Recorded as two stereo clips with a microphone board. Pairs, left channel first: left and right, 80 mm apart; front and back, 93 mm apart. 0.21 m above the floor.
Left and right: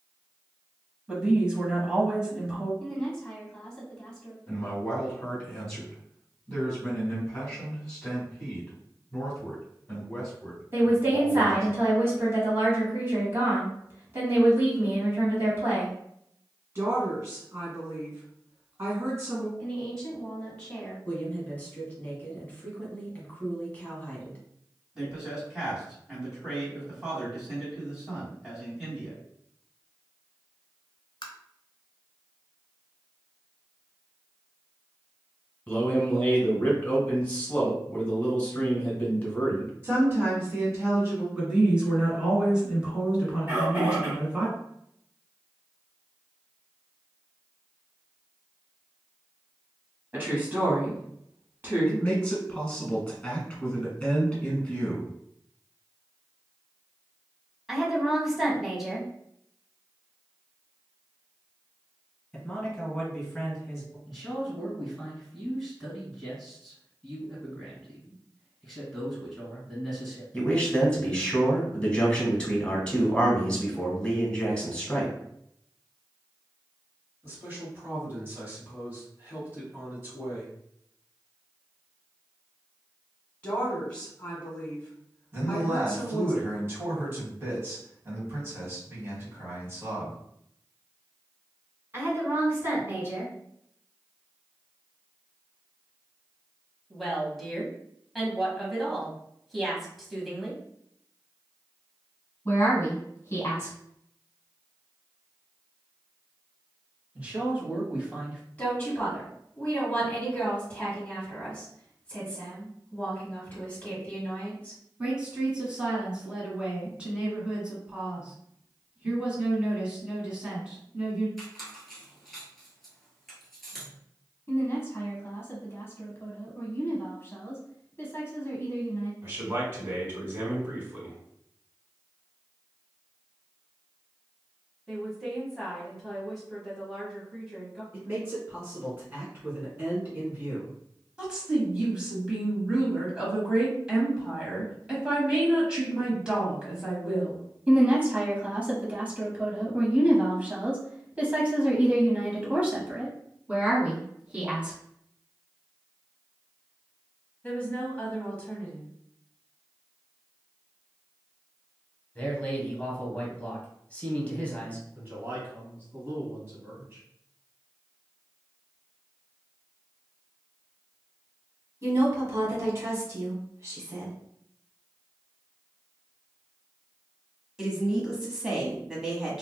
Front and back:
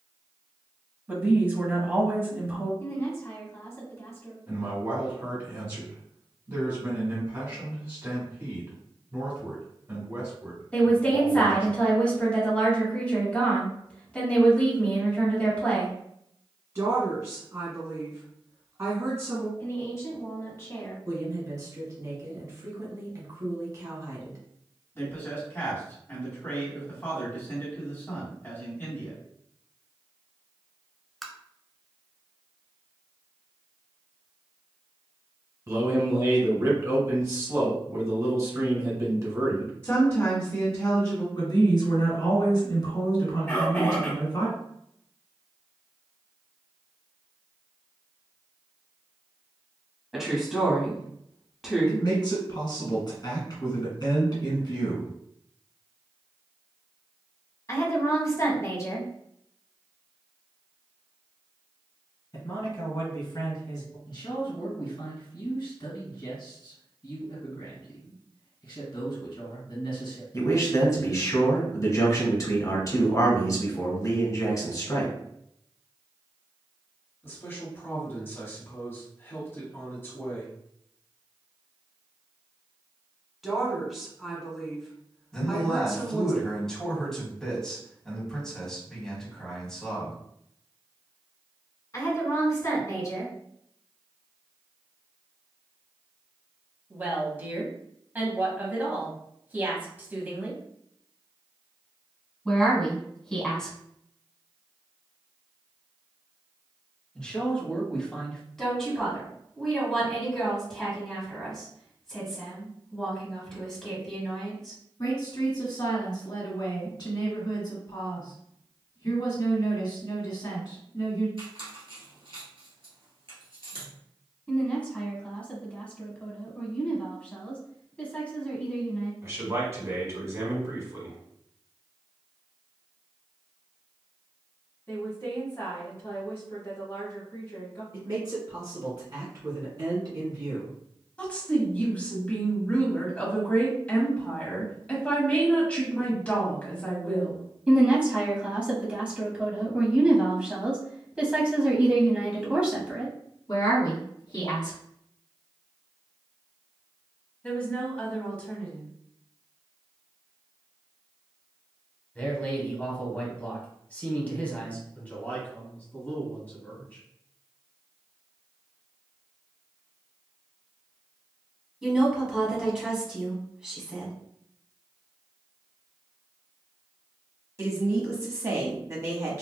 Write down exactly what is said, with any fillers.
But these were not always imposed. And my wild heart answered, "There has been an impassioned stampede, northward and westward, They would stay inside always." until I whispered that the larger creature had gone. Then they would leave me and return to their play. Daughters, I believe. I heard some. In the ancient walnut chair. William had been stripped naked and frequently and cruelly cowhided. They possessed castes, and the trade of the father descended to the son, as in India. Below him lay the ripped open slope where the little stream had been diverted. Sometimes the intelligible. But these were not always imposed upon humanity by violence. A true story. Truth. It makes it possible to act with an end in view. I had the wrong stunt, Major. If Monica would befriend his... In Shaw's work we find few studied jests, few epigrams even, except those which are the necessary. You wish then to be sure of the junction between our two armies before Lee and Jackson strike. A special providence, I suppose, helped it on its way. Daughters, I believe. Then the lad flew at her and tore her to bits, and the princess began to cry and sob. I had the wrong stunt, Major. Well, dear, and what of it all? He asked soothingly. Where are we? He asked. In Shaw's work we find... Don't you bother. We don't want any girls tagging after us, said Sam, walking off to escape the annoyance. Great streets of silence led away to neighborhoods of pause. Here was no notice, no dissent, no un... In the next higher class of the Gasteropoda or univalve shells, the sexes are either united... I should like today to examine briefly. They would stay inside until I whispered that the larger creature had gone. It makes it possible to act with an end in view. What's the use of being ruler of a great empire if I may not treat my dog as I will? In the next higher class of the Gasteropoda or univalve shells, the sexes are either united or separate. Where are we? He asked. There was no other alternative. There lay the awful white block, seeming to his eyes. When July comes, the little ones emerge. You know, Papa, that I trust you, she said. It is needless to say that they had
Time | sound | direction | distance
1.1 | a woman speaking | 150° right | 1.0 m
2.8 | a woman speaking | 15° left | 1.8 m
4.5 | a man speaking | 165° left | 1.6 m
10.7 | a woman speaking | 65° right | 1.8 m
16.8 | a woman speaking | 135° right | 1.6 m
19.6 | a woman speaking | 20° left | 1.8 m
21.1 | a woman speaking | 150° left | 1.3 m
24.9 | a man speaking | 20° right | 1.7 m
31.2 | tapping | 85° left | 0.6 m
35.7 | a man speaking | 150° left | 1.4 m
39.8 | a woman speaking | 55° right | 1.9 m
41.4 | a woman speaking | 20° right | 1.6 m
43.5 | a man speaking | 55° right | 1.5 m
50.1 | a woman speaking | 95° right | 1.0 m
51.9 | a man speaking | 15° left | 1.8 m
57.7 | a woman speaking | 10° right | 1.2 m
62.3 | a man speaking | 5° left | 1.8 m
64.1 | a man speaking | straight ahead | 1.8 m
70.3 | a man speaking | 20° left | 1.3 m
77.2 | a man speaking | 50° right | 1.6 m
83.4 | a woman speaking | 105° left | 1.0 m
85.3 | a man speaking | 80° right | 1.5 m
91.9 | a woman speaking | 40° right | 1.8 m
96.9 | a woman speaking | 175° left | 1.0 m
102.5 | a woman speaking | 75° left | 1.2 m
107.2 | a man speaking | 60° right | 1.0 m
108.6 | a woman speaking | 75° left | 1.6 m
115.0 | a woman speaking | 15° right | 1.7 m
121.4 | a squeak | straight behind | 1.5 m
124.5 | a woman speaking | 65° left | 1.2 m
129.2 | a man speaking | 140° right | 1.4 m
134.9 | a woman speaking | 5° right | 1.1 m
137.9 | a man speaking | 155° right | 1.8 m
141.2 | a woman speaking | 40° right | 1.3 m
147.7 | a woman speaking | 125° right | 1.0 m
153.5 | a woman speaking | 25° right | 1.7 m
157.4 | a woman speaking | 45° left | 1.6 m
162.2 | a man speaking | 45° left | 1.0 m
164.9 | a man speaking | 55° right | 1.2 m
171.8 | a woman speaking | 105° right | 1.3 m
177.6 | a woman speaking | 165° right | 1.1 m